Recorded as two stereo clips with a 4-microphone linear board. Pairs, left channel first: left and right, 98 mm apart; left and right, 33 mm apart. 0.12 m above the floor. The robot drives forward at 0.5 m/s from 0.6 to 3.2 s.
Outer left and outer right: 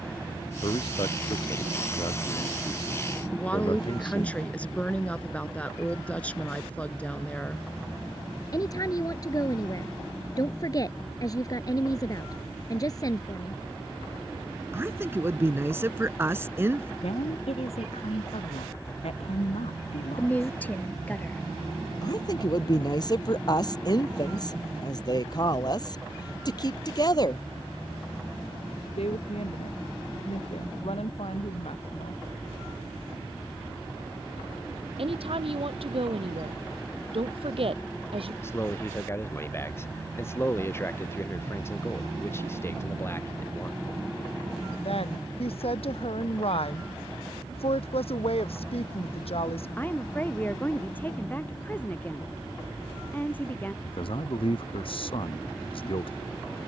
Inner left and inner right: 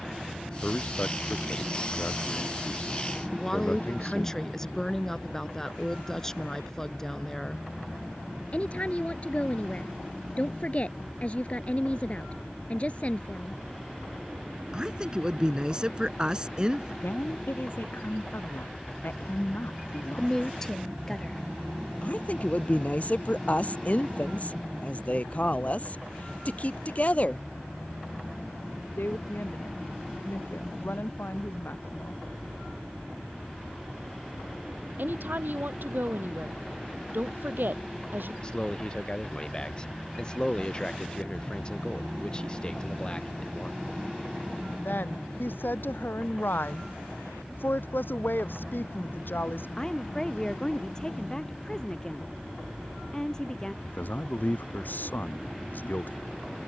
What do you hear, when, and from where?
0.6 s a man speaking: 55° left (ahead or behind); by 4.3 s 50° left (ahead or behind)
3.3 s a woman speaking: 15° left (ahead or behind)
8.5 s a woman speaking: 40° left (ahead or behind)
14.7 s a woman speaking: 25° right (ahead or behind)
17.0 s a woman speaking: 80° left
20.2 s a woman speaking: 15° left (ahead or behind)
22.0 s a woman speaking: 45° left (ahead or behind)
28.9 s a woman speaking: 80° left
35.0 s a woman speaking: 70° right (ahead or behind)
38.4 s a man speaking: 25° left (ahead or behind)
44.9 s a woman speaking: 75° left (ahead or behind)
49.8 s a woman speaking: 20° left (ahead or behind)
53.8 s a man speaking: 60° left (ahead or behind)